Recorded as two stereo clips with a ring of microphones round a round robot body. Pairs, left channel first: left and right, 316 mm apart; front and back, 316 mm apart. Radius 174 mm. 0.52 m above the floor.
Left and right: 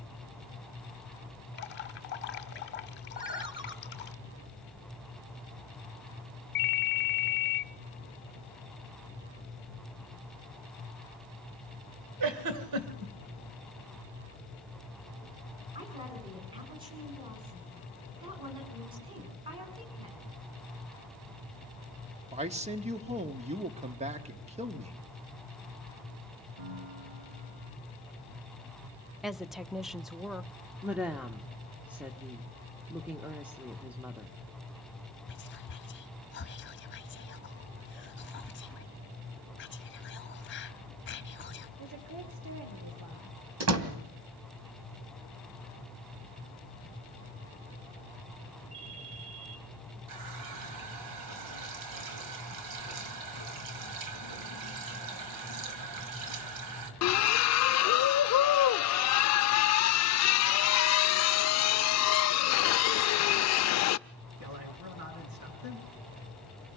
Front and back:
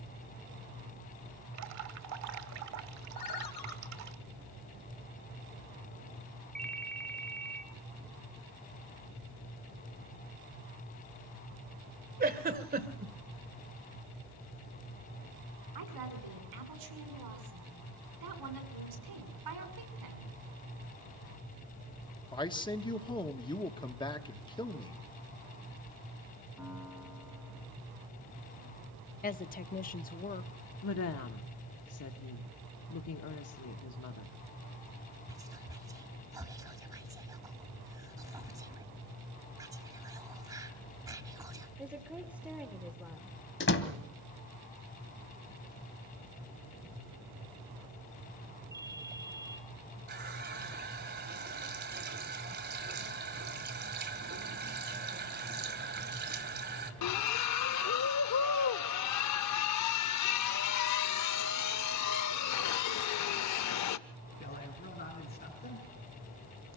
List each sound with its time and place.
1.5 s dripping: 145° left, 1.3 m
3.1 s a ringtone: 15° right, 4.5 m
6.5 s a ringtone: 85° left, 0.7 m
12.2 s a giggle: 120° right, 1.9 m
15.8 s a woman speaking: 165° right, 6 m
22.3 s a man speaking: 55° right, 1.3 m
26.6 s a piano: 90° right, 9.5 m
29.2 s a woman speaking: straight ahead, 0.7 m
30.8 s a woman speaking: 5° right, 1.1 m
35.3 s whispering: 110° left, 1.0 m
41.8 s a woman speaking: 95° right, 1.9 m
43.6 s a door slam: 55° right, 3 m
48.7 s a ringtone: 100° right, 2.5 m
50.1 s a running tap: 120° right, 2.5 m
57.0 s a splash: 45° left, 0.5 m
64.4 s a man speaking: 60° right, 6 m